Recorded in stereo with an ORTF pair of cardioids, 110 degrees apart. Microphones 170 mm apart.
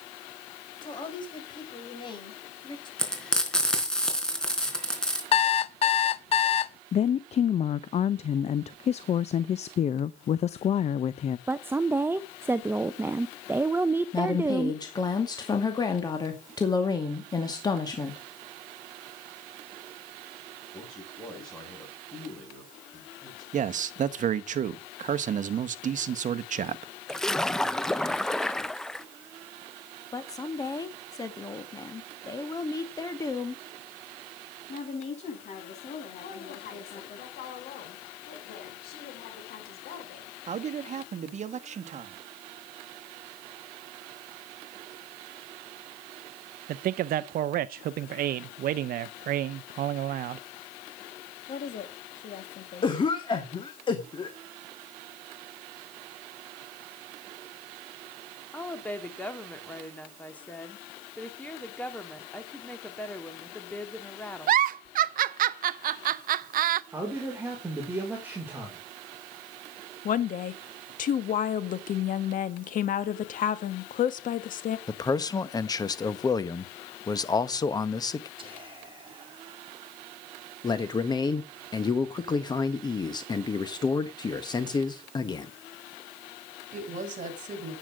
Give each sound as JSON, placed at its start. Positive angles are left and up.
{"t": 0.8, "sound": "a woman speaking", "azimuth_deg": 25, "distance_m": 6.0}
{"t": 3.0, "sound": "frying", "azimuth_deg": 5, "distance_m": 4.0}
{"t": 5.3, "sound": "an alarm clock", "azimuth_deg": 35, "distance_m": 0.5}
{"t": 6.9, "sound": "a woman speaking", "azimuth_deg": 40, "distance_m": 0.6}
{"t": 11.5, "sound": "a woman speaking", "azimuth_deg": -15, "distance_m": 0.6}
{"t": 14.1, "sound": "a woman speaking", "azimuth_deg": 25, "distance_m": 2.5}
{"t": 20.7, "sound": "a man speaking", "azimuth_deg": 5, "distance_m": 8.0}
{"t": 23.5, "sound": "a man speaking", "azimuth_deg": -50, "distance_m": 1.2}
{"t": 27.1, "sound": "a splash", "azimuth_deg": 5, "distance_m": 0.5}
{"t": 30.1, "sound": "a woman speaking", "azimuth_deg": 20, "distance_m": 2.0}
{"t": 34.7, "sound": "a woman speaking", "azimuth_deg": 40, "distance_m": 7.5}
{"t": 36.2, "sound": "a woman speaking", "azimuth_deg": 65, "distance_m": 7.5}
{"t": 40.5, "sound": "a man speaking", "azimuth_deg": -45, "distance_m": 1.7}
{"t": 46.7, "sound": "a man speaking", "azimuth_deg": -60, "distance_m": 0.6}
{"t": 51.5, "sound": "a woman speaking", "azimuth_deg": 45, "distance_m": 2.5}
{"t": 52.8, "sound": "a cough", "azimuth_deg": 30, "distance_m": 1.8}
{"t": 58.5, "sound": "a woman speaking", "azimuth_deg": 10, "distance_m": 2.5}
{"t": 64.5, "sound": "a giggle", "azimuth_deg": -55, "distance_m": 0.7}
{"t": 66.9, "sound": "a man speaking", "azimuth_deg": -10, "distance_m": 4.0}
{"t": 70.0, "sound": "a woman speaking", "azimuth_deg": 50, "distance_m": 1.4}
{"t": 74.9, "sound": "a man speaking", "azimuth_deg": 25, "distance_m": 1.1}
{"t": 78.4, "sound": "whispering", "azimuth_deg": -30, "distance_m": 4.5}
{"t": 80.6, "sound": "a man speaking", "azimuth_deg": 25, "distance_m": 1.1}
{"t": 86.7, "sound": "a woman speaking", "azimuth_deg": -45, "distance_m": 4.5}